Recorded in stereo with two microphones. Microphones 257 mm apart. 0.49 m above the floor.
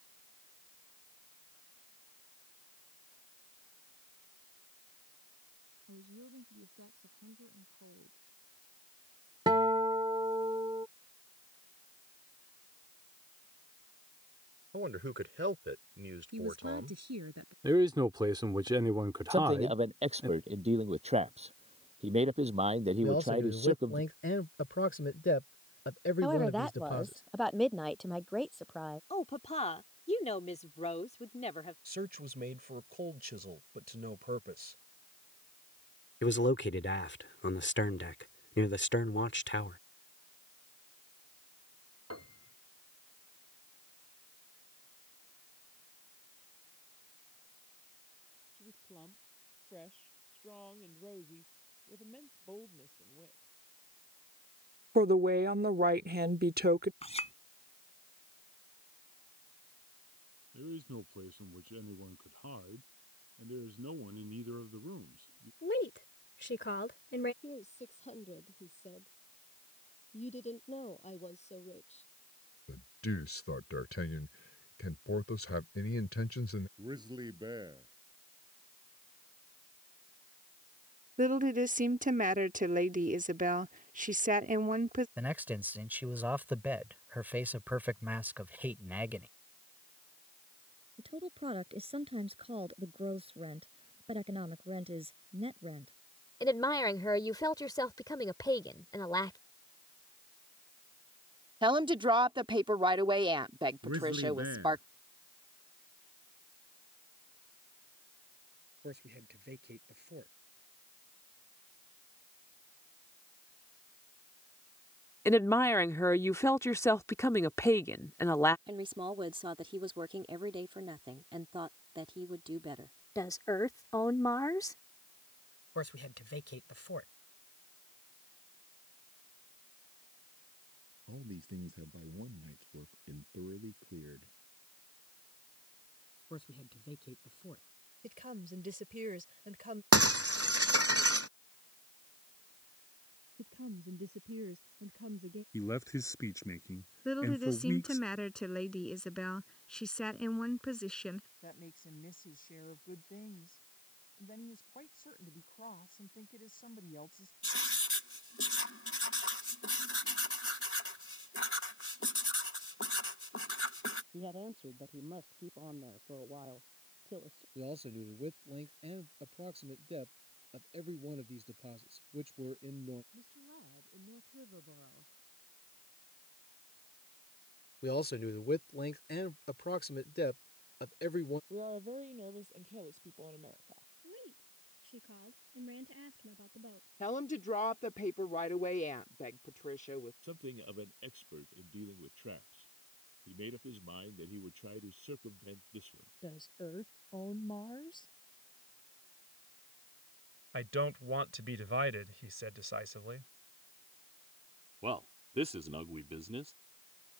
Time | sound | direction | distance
5.9 | a woman speaking | 80° right | ?
9.5 | a guitar | 20° right (ahead or behind) | ?
14.7 | a man speaking | 45° right (ahead or behind) | ?
16.3 | a woman speaking | 80° right | ?
17.6 | a man speaking | 15° right (ahead or behind) | ?
19.3 | a man speaking | 25° right (ahead or behind) | ?
23.0 | a man speaking | 50° left (ahead or behind) | ?
26.2 | a woman speaking | centre (ahead or behind) | ?
29.1 | a woman speaking | 25° left (ahead or behind) | ?
31.9 | a man speaking | 35° right (ahead or behind) | ?
36.2 | a man speaking | 45° left (ahead or behind) | ?
42.1 | a piano | 65° right (ahead or behind) | ?
48.5 | a woman speaking | 5° left (ahead or behind) | ?
55.0 | a woman speaking | 35° right (ahead or behind) | ?
57.0 | a clink | 25° left (ahead or behind) | ?
60.5 | a man speaking | 70° right (ahead or behind) | ?
65.6 | a woman speaking | 45° left (ahead or behind) | ?
67.4 | a woman speaking | 25° left (ahead or behind) | ?
72.7 | a man speaking | 60° left (ahead or behind) | ?
76.8 | a man speaking | 15° right (ahead or behind) | ?
81.2 | a woman speaking | 30° right (ahead or behind) | ?
85.2 | a man speaking | 5° right (ahead or behind) | ?
91.0 | a woman speaking | 20° right (ahead or behind) | ?
96.4 | a woman speaking | 15° left (ahead or behind) | ?
101.6 | a woman speaking | 20° right (ahead or behind) | ?
103.8 | a man speaking | 80° right | ?
108.8 | a man speaking | 40° right (ahead or behind) | ?
115.2 | a woman speaking | 10° left (ahead or behind) | ?
118.7 | a woman speaking | 20° right (ahead or behind) | ?
123.2 | a woman speaking | 15° left (ahead or behind) | ?
125.8 | a man speaking | 65° left (ahead or behind) | ?
131.1 | a man speaking | 60° right (ahead or behind) | ?
136.3 | a man speaking | 20° left (ahead or behind) | ?
138.0 | a woman speaking | 30° right (ahead or behind) | ?
139.9 | breaking glass | 65° right (ahead or behind) | ?
143.4 | a woman speaking | 60° right (ahead or behind) | ?
145.5 | a man speaking | 10° left (ahead or behind) | ?
147.1 | a woman speaking | centre (ahead or behind) | ?
151.4 | a woman speaking | 30° left (ahead or behind) | ?
157.4 | writing | 55° left (ahead or behind) | ?
164.1 | a woman speaking | 20° right (ahead or behind) | ?
167.6 | a man speaking | 20° right (ahead or behind) | ?
173.1 | a woman speaking | 55° right (ahead or behind) | ?
177.8 | a man speaking | 40° left (ahead or behind) | ?
181.5 | a woman speaking | 25° right (ahead or behind) | ?
184.0 | a woman speaking | 55° right (ahead or behind) | ?
187.0 | a woman speaking | 30° left (ahead or behind) | ?
190.2 | a man speaking | 60° right (ahead or behind) | ?
196.2 | a woman speaking | 15° left (ahead or behind) | ?
200.5 | a man speaking | 50° right (ahead or behind) | ?
204.8 | a man speaking | 20° right (ahead or behind) | ?